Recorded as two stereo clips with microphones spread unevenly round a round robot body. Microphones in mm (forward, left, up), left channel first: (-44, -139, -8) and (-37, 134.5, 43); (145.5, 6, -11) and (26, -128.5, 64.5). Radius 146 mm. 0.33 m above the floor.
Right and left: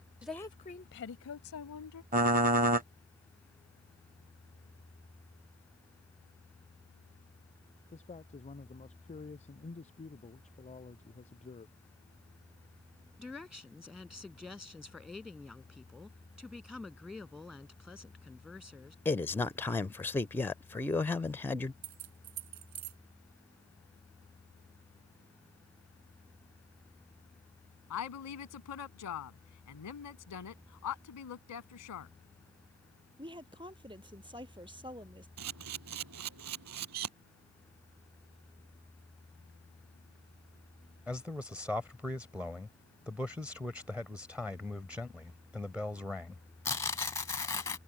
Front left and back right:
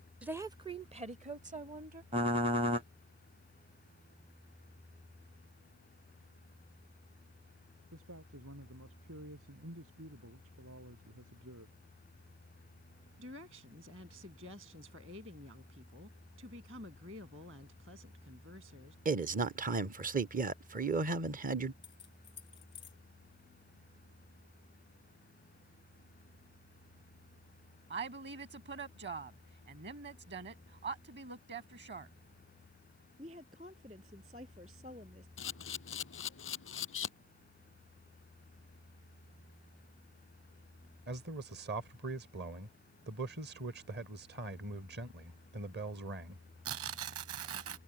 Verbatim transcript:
Do they have green petticoats, I wonder? This fact is one of the most curious and indisputable which philology has observed. Directions and suggestions for aiding young people to become agreeable and pleasant conversers. It is not time for sleep yet, for you haven't had your... I believe it's a put-up job, and them that's done it ought to be looked after sharp. We had confidence in Cypher's sullenness. As there was a soft breeze blowing, the bushes to which the head was tied moved gently, and the bells rang.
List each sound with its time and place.
0.2 s a woman speaking: 10° right; by 2.0 s 80° right
2.1 s typing on a keyboard: 155° left
7.9 s a man speaking: 155° right
13.2 s a woman speaking: straight behind
19.1 s a man speaking: 115° right
21.8 s keys jangling: 115° left
27.9 s a woman speaking: 100° right
33.2 s a woman speaking: 160° left
35.4 s a camera shutter: 50° left
41.1 s a man speaking: straight behind
46.6 s tearing paper: 170° right